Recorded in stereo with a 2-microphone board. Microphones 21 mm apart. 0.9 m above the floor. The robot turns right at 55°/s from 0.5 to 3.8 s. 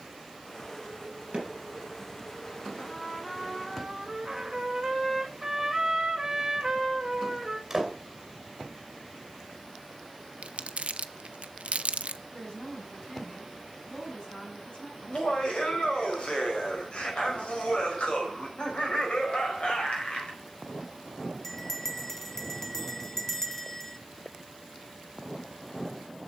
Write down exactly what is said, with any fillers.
Why, hello there, and welcome.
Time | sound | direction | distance
1.3 | hammering | 80° right | 4.5 m
2.8 | a trumpet | 135° left | 1.7 m
7.7 | a door slam | 15° right (ahead or behind) | 2 m
10.4 | crumpling | 85° right | 0.6 m
12.3 | a woman speaking | 55° left (ahead or behind) | 6 m
15.0 | laughter | 60° left (ahead or behind) | 4.5 m
21.4 | a bell | 10° left (ahead or behind) | 0.6 m